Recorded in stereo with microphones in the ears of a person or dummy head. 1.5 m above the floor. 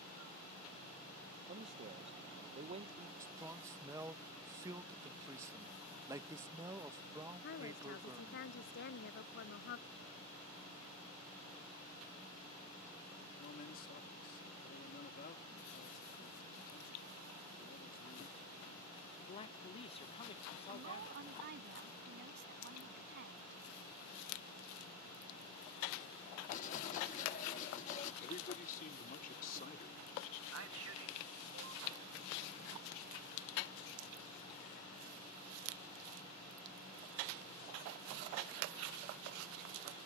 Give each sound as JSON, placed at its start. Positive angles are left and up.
{"t": 1.5, "sound": "a man speaking", "side_deg": -30}
{"t": 3.2, "sound": "a man speaking", "side_deg": -15}
{"t": 7.4, "sound": "a woman speaking", "side_deg": 60}
{"t": 13.4, "sound": "a man speaking", "side_deg": 45}
{"t": 19.2, "sound": "a man speaking", "side_deg": 35}
{"t": 20.7, "sound": "a woman speaking", "side_deg": -55}
{"t": 26.5, "sound": "writing", "side_deg": 40}
{"t": 28.2, "sound": "a man speaking", "side_deg": 45}
{"t": 30.5, "sound": "a man speaking", "side_deg": -80}